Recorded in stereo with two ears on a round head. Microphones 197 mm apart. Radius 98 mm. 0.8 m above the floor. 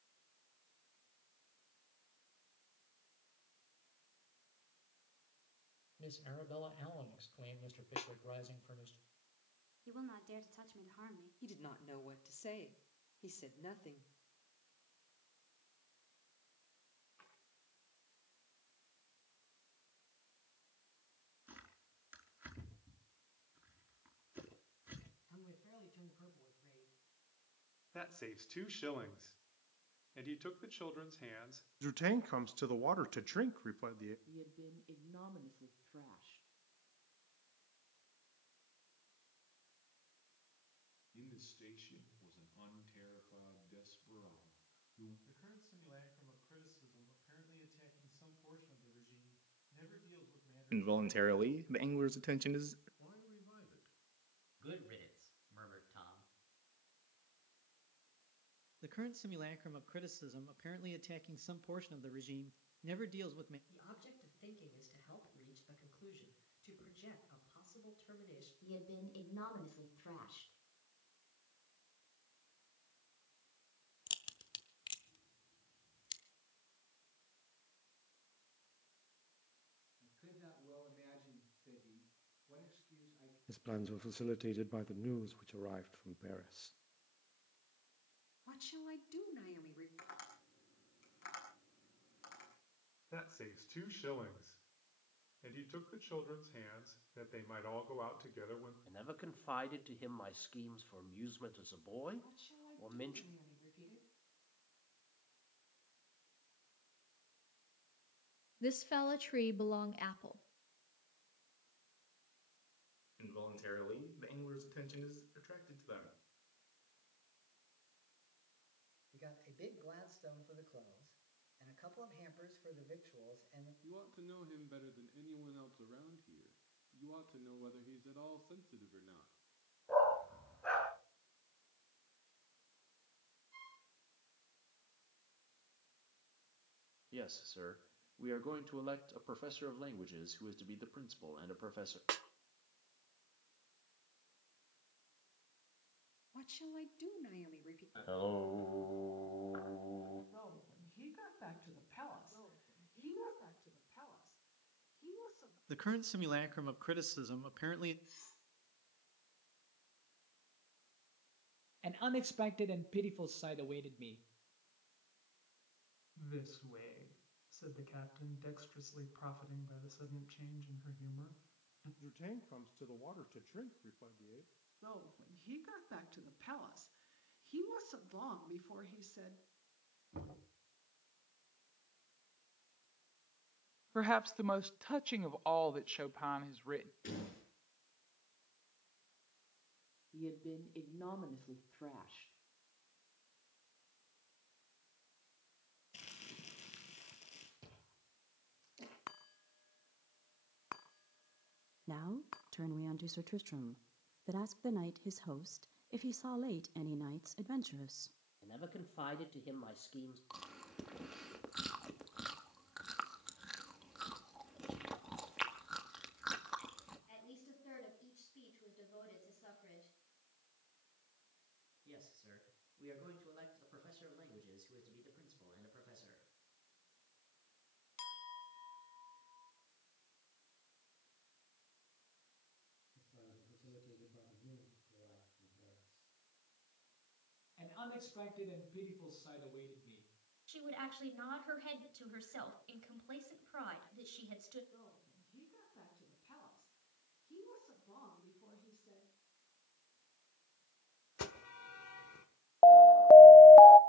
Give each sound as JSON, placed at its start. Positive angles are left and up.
{"t": 6.0, "sound": "a man speaking", "side_deg": 30, "distance_m": 3.0}
{"t": 8.0, "sound": "a snare drum", "side_deg": 30, "distance_m": 0.8}
{"t": 9.9, "sound": "a woman speaking", "side_deg": -65, "distance_m": 1.9}
{"t": 11.4, "sound": "a woman speaking", "side_deg": 30, "distance_m": 1.7}
{"t": 17.2, "sound": "a drawer", "side_deg": 5, "distance_m": 6.5}
{"t": 21.5, "sound": "tearing paper", "side_deg": -10, "distance_m": 4.5}
{"t": 25.3, "sound": "a man speaking", "side_deg": 75, "distance_m": 6.0}
{"t": 27.9, "sound": "a man speaking", "side_deg": 5, "distance_m": 2.0}
{"t": 31.8, "sound": "a man speaking", "side_deg": -50, "distance_m": 0.8}
{"t": 34.3, "sound": "a woman speaking", "side_deg": -60, "distance_m": 1.2}
{"t": 41.1, "sound": "a man speaking", "side_deg": 40, "distance_m": 6.5}
{"t": 45.2, "sound": "a man speaking", "side_deg": 15, "distance_m": 6.5}
{"t": 50.7, "sound": "a man speaking", "side_deg": -40, "distance_m": 0.7}
{"t": 53.0, "sound": "a man speaking", "side_deg": 65, "distance_m": 3.5}
{"t": 54.6, "sound": "a man speaking", "side_deg": -80, "distance_m": 4.5}
{"t": 58.8, "sound": "a man speaking", "side_deg": -40, "distance_m": 0.8}
{"t": 63.7, "sound": "a man speaking", "side_deg": 55, "distance_m": 5.0}
{"t": 68.6, "sound": "a woman speaking", "side_deg": 80, "distance_m": 3.0}
{"t": 74.1, "sound": "a crack", "side_deg": 20, "distance_m": 0.8}
{"t": 80.0, "sound": "a man speaking", "side_deg": -5, "distance_m": 9.0}
{"t": 83.5, "sound": "a man speaking", "side_deg": 0, "distance_m": 0.6}
{"t": 88.5, "sound": "a woman speaking", "side_deg": 60, "distance_m": 2.5}
{"t": 90.0, "sound": "tapping", "side_deg": 50, "distance_m": 8.0}
{"t": 93.1, "sound": "a man speaking", "side_deg": 10, "distance_m": 3.5}
{"t": 98.9, "sound": "a man speaking", "side_deg": 10, "distance_m": 1.4}
{"t": 102.2, "sound": "a woman speaking", "side_deg": 25, "distance_m": 5.0}
{"t": 108.6, "sound": "a woman speaking", "side_deg": 40, "distance_m": 0.8}
{"t": 113.2, "sound": "a man speaking", "side_deg": 70, "distance_m": 4.0}
{"t": 119.1, "sound": "a man speaking", "side_deg": -45, "distance_m": 3.0}
{"t": 123.8, "sound": "a man speaking", "side_deg": -55, "distance_m": 1.3}
{"t": 129.9, "sound": "a dog barking", "side_deg": 5, "distance_m": 5.5}
{"t": 133.5, "sound": "a violin", "side_deg": -80, "distance_m": 6.0}
{"t": 137.1, "sound": "a man speaking", "side_deg": -20, "distance_m": 1.4}
{"t": 142.1, "sound": "a snare drum", "side_deg": -50, "distance_m": 0.5}
{"t": 146.3, "sound": "a woman speaking", "side_deg": 40, "distance_m": 2.0}
{"t": 147.9, "sound": "singing", "side_deg": 20, "distance_m": 2.0}
{"t": 150.3, "sound": "a woman speaking", "side_deg": 10, "distance_m": 5.5}
{"t": 152.3, "sound": "a woman speaking", "side_deg": 15, "distance_m": 3.5}
{"t": 155.7, "sound": "a man speaking", "side_deg": -70, "distance_m": 0.8}
{"t": 158.0, "sound": "cutlery clinking", "side_deg": 45, "distance_m": 8.0}
{"t": 161.8, "sound": "a man speaking", "side_deg": -30, "distance_m": 1.1}
{"t": 166.2, "sound": "a woman speaking", "side_deg": 80, "distance_m": 4.0}
{"t": 172.0, "sound": "a man speaking", "side_deg": 35, "distance_m": 1.0}
{"t": 174.8, "sound": "a woman speaking", "side_deg": -60, "distance_m": 1.9}
{"t": 180.1, "sound": "knocking", "side_deg": -50, "distance_m": 6.0}
{"t": 183.9, "sound": "a woman speaking", "side_deg": -5, "distance_m": 0.6}
{"t": 187.0, "sound": "a door slam", "side_deg": 40, "distance_m": 8.0}
{"t": 190.1, "sound": "a woman speaking", "side_deg": 5, "distance_m": 1.7}
{"t": 195.9, "sound": "crumpling", "side_deg": 30, "distance_m": 3.0}
{"t": 197.6, "sound": "chewing", "side_deg": -20, "distance_m": 9.0}
{"t": 199.1, "sound": "a chime", "side_deg": 70, "distance_m": 0.9}
{"t": 201.9, "sound": "a woman speaking", "side_deg": -15, "distance_m": 0.6}
{"t": 208.4, "sound": "a man speaking", "side_deg": 30, "distance_m": 1.3}
{"t": 210.3, "sound": "chewing", "side_deg": 0, "distance_m": 1.6}
{"t": 217.1, "sound": "a woman speaking", "side_deg": 35, "distance_m": 8.0}
{"t": 221.8, "sound": "a man speaking", "side_deg": -25, "distance_m": 7.0}
{"t": 228.0, "sound": "a clink", "side_deg": 85, "distance_m": 2.5}
{"t": 232.9, "sound": "a man speaking", "side_deg": 45, "distance_m": 8.0}
{"t": 237.6, "sound": "a man speaking", "side_deg": 20, "distance_m": 8.0}
{"t": 240.5, "sound": "a woman speaking", "side_deg": -80, "distance_m": 3.5}
{"t": 244.7, "sound": "a woman speaking", "side_deg": 20, "distance_m": 8.5}
{"t": 251.2, "sound": "an alarm", "side_deg": 80, "distance_m": 1.6}
{"t": 252.6, "sound": "an alarm", "side_deg": 15, "distance_m": 0.6}